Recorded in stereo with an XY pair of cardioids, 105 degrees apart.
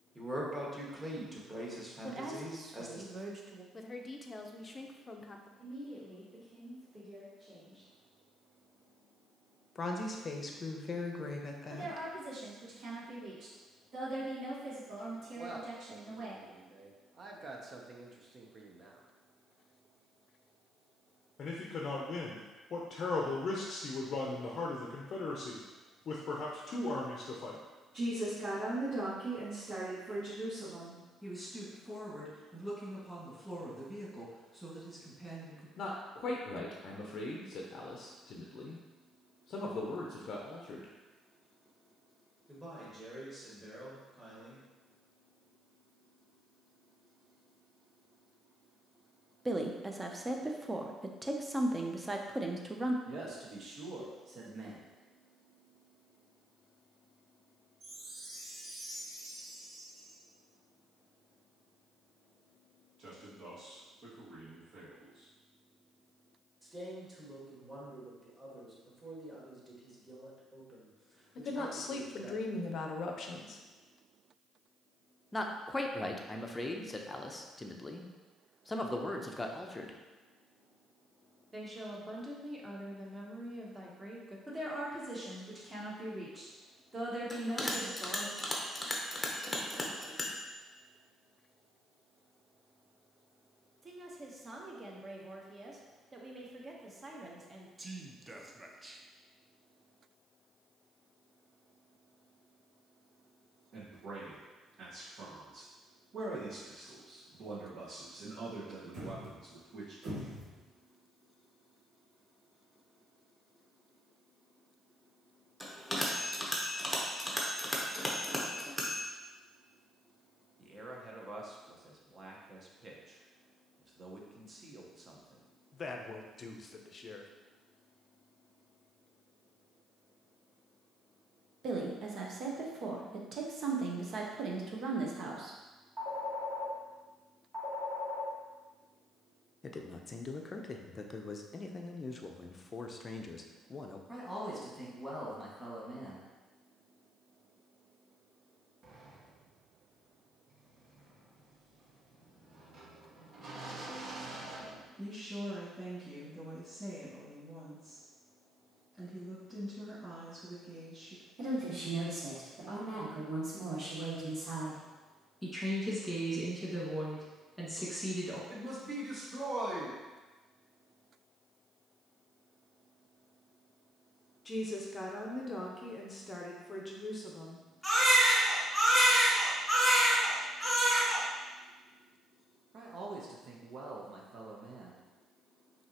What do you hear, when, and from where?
0.1 s a man speaking: 10° right, 1.3 m
2.0 s a woman speaking: 35° right, 0.9 m
3.7 s a woman speaking: 30° left, 0.6 m
5.6 s a woman speaking: 10° right, 1.2 m
9.8 s a woman speaking: 35° left, 0.7 m
11.7 s a woman speaking: 60° right, 1.5 m
15.3 s a man speaking: 35° right, 0.7 m
21.4 s a man speaking: 50° left, 0.6 m
27.9 s a woman speaking: 55° right, 1.9 m
31.2 s a woman speaking: straight ahead, 1.8 m
35.8 s a man speaking: 60° left, 0.6 m
42.5 s a man speaking: 5° right, 1.3 m
49.5 s a woman speaking: 15° right, 0.6 m
53.0 s a man speaking: 55° right, 1.3 m
57.8 s a chime: 55° right, 1.6 m
63.0 s a man speaking: 60° right, 1.9 m
66.6 s a man speaking: 15° right, 1.6 m
71.3 s a woman speaking: 60° left, 0.6 m
75.3 s a man speaking: 20° left, 0.6 m
81.5 s a woman speaking: 15° right, 1.1 m
84.5 s a woman speaking: 15° right, 1.1 m
87.3 s a bell: 15° left, 0.7 m
93.8 s a woman speaking: 30° right, 1.0 m
97.8 s a man speaking: 15° right, 0.7 m
103.7 s a man speaking: 55° right, 1.4 m
108.9 s a thud: 65° right, 1.8 m
115.6 s a bell: 5° left, 0.9 m
120.6 s a man speaking: 35° right, 1.0 m
125.7 s a man speaking: 40° left, 0.6 m
131.6 s a woman speaking: 55° right, 0.9 m
136.0 s a phone ringing: 35° right, 1.8 m
139.6 s a man speaking: 35° left, 0.5 m
144.1 s a man speaking: straight ahead, 1.8 m
148.8 s a sliding door: 50° right, 1.1 m
155.0 s a woman speaking: straight ahead, 2.0 m
161.4 s a woman speaking: 60° right, 1.9 m
165.4 s a woman speaking: 5° left, 1.6 m
168.5 s a man speaking: 35° right, 1.4 m
174.4 s a woman speaking: 30° left, 0.6 m
177.8 s a baby crying: straight ahead, 1.8 m
182.7 s a man speaking: 60° right, 0.8 m